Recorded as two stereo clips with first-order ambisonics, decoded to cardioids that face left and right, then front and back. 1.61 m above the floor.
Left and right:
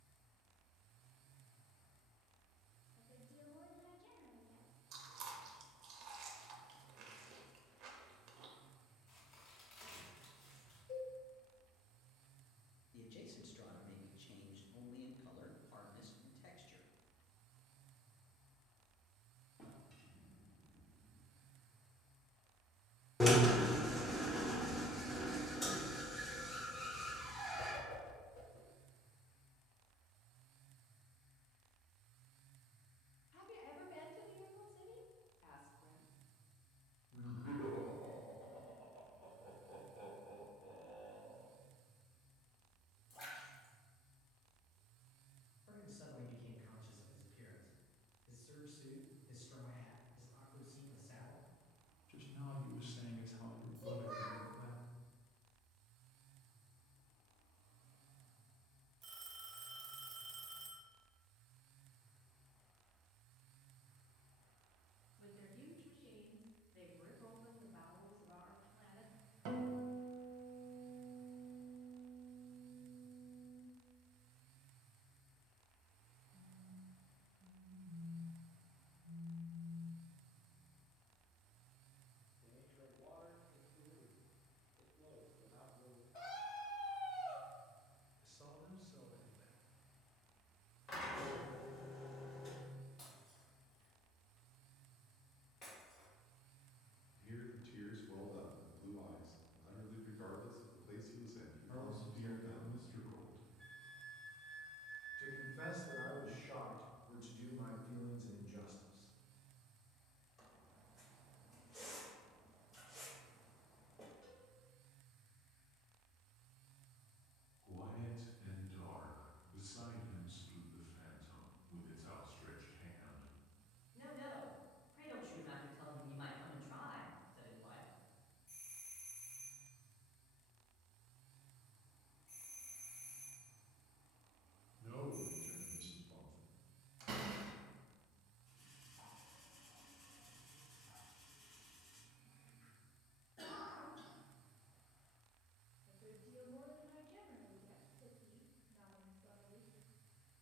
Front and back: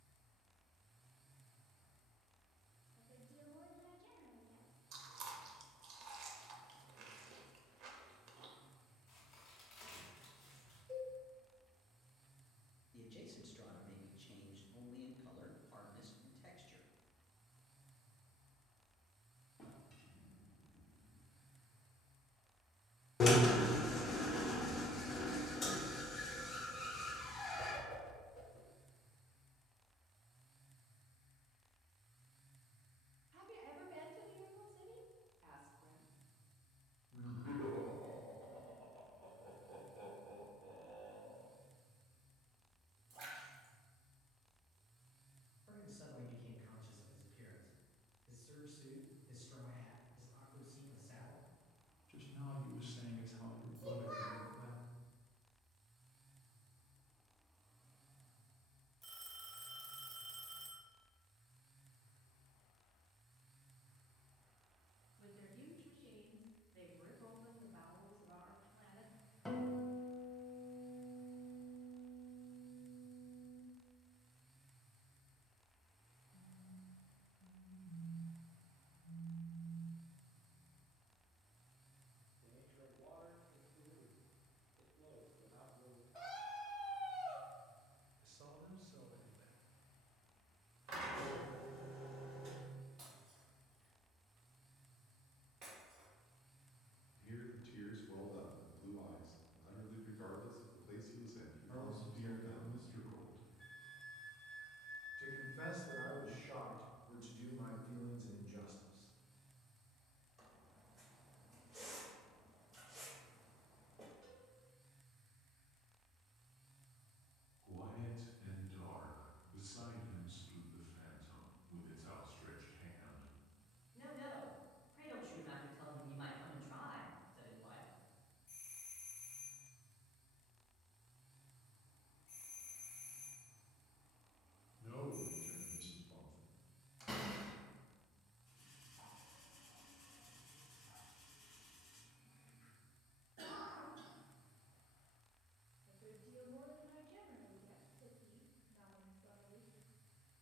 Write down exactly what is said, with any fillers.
The adjacent strata may be changed only in color, hardness, and texture. Suddenly became conscious of his appearance. His serge suit, his straw hat, his awkward seat in the saddle. Just now he was saying it's how he would love it. With their huge machines, they rip open the bowels of our planet. Here the tears welled up in the blue eyes, utterly regardless of the place he was in. Carlos appeared down Mister Gold. To confess that I was shocked were to do my feelings an injustice. Quiet and dark, beside him stood the phantom with its outstretched hand. No, no, pray don't shoot him after telling him you might come and try. No, returned Missus Bumford. A good deal more than I generally get, said he, nodding slowly.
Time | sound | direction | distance
3.0 | a woman speaking | 110° left | 0.8 m
4.9 | chewing | 135° right | 0.5 m
9.1 | a crack | 45° left | 1.6 m
10.9 | a cowbell | 135° left | 1.5 m
12.9 | a man speaking | 85° left | 0.7 m
19.6 | a drawer | 55° left | 0.8 m
23.2 | a drill | 15° left | 0.5 m
27.6 | a whoosh | 75° left | 1.1 m
33.3 | a woman speaking | 120° left | 0.8 m
37.1 | laughter | 130° left | 1.9 m
43.1 | a splash | 145° left | 1.1 m
45.7 | a man speaking | 95° left | 1.8 m
52.1 | a man speaking | 75° left | 0.8 m
53.8 | a child speaking | 160° right | 1.1 m
59.0 | a phone ringing | 110° right | 0.5 m
65.2 | a woman speaking | 145° left | 2.0 m
69.5 | a guitar | 85° right | 0.7 m
76.3 | a phone buzzing | 170° right | 0.5 m
77.8 | a phone buzzing | 150° left | 0.6 m
82.4 | a man speaking | 140° left | 0.8 m
86.1 | a scream | 85° left | 1.7 m
88.2 | a man speaking | straight behind | 0.8 m
90.9 | a drill | 150° left | 1.4 m
93.0 | breaking glass | 140° left | 1.5 m
97.2 | a man speaking | 60° left | 1.2 m
101.7 | a man speaking | 80° left | 0.9 m
103.6 | a flute | 35° left | 0.6 m
105.2 | a man speaking | 135° left | 1.9 m
110.4 | a squeak | 135° left | 1.2 m
114.2 | a cowbell | 135° left | 1.8 m
117.6 | a man speaking | 130° left | 1.7 m
123.9 | a man speaking | 90° left | 1.6 m
128.5 | a doorbell | 30° left | 1.2 m
134.8 | a man speaking | 70° right | 0.7 m
137.0 | a door slam | 85° right | 0.9 m
138.5 | cutlery clinking | 30° left | 1.6 m
143.4 | a cough | 170° left | 1.1 m
145.9 | a woman speaking | 175° right | 0.7 m